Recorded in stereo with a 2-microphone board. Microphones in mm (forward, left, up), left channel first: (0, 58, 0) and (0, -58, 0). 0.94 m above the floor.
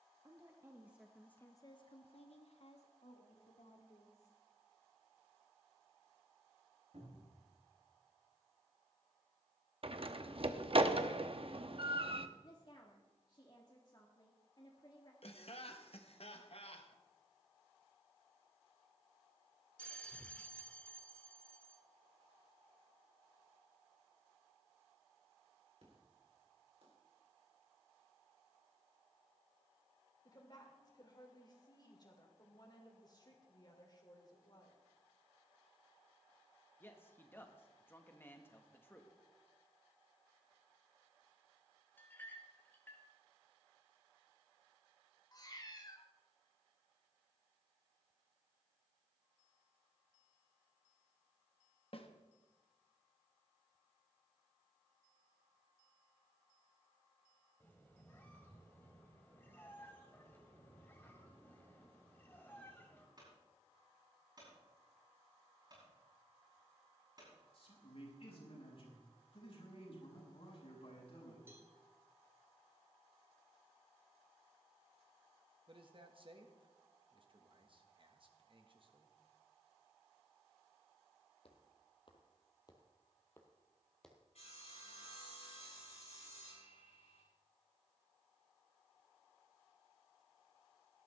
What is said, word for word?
Under any circumstances, complaining has always a bad base. Miss Gowan, she answered softly, in a pretty reckless tone. The combatants could hardly see each other from one end of the street to the other, short as it was. Yes, he does. The drunken man tells the truth. Certainly isn't an answer, for these remains were not brought here by Adela. But is that safe? Mister Weiss asked anxiously.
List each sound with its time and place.
0.2 s a woman speaking: 35° right (ahead or behind), 1.4 m; by 4.4 s 80° left, 3 m
6.9 s a cupboard door: 85° right, 8 m
9.8 s a door slam: 55° right (ahead or behind), 0.8 m
12.4 s a woman speaking: 40° left (ahead or behind), 1.5 m
15.2 s laughter: 60° left (ahead or behind), 1.1 m
19.8 s a bell: 10° left (ahead or behind), 0.9 m
25.8 s an explosion: 65° right (ahead or behind), 3.5 m
30.2 s a woman speaking: 40° left (ahead or behind), 3 m
36.8 s a man speaking: 20° left (ahead or behind), 1.4 m
42.0 s a clink: 20° left (ahead or behind), 1.7 m
45.3 s a cat meowing: 35° left (ahead or behind), 1.6 m
51.9 s a snare drum: 55° left (ahead or behind), 1.1 m
57.6 s a squeak: 20° left (ahead or behind), 2.0 m
63.2 s a clunk: 35° right (ahead or behind), 8.5 m
67.5 s a man speaking: 50° left (ahead or behind), 6 m
71.5 s a cowbell: 20° right (ahead or behind), 1.9 m
75.7 s a man speaking: 50° right (ahead or behind), 1.4 m
81.5 s footsteps: 60° left (ahead or behind), 2 m; by 84.2 s 5° left (ahead or behind), 1.9 m
84.3 s sawing: 65° left (ahead or behind), 5 m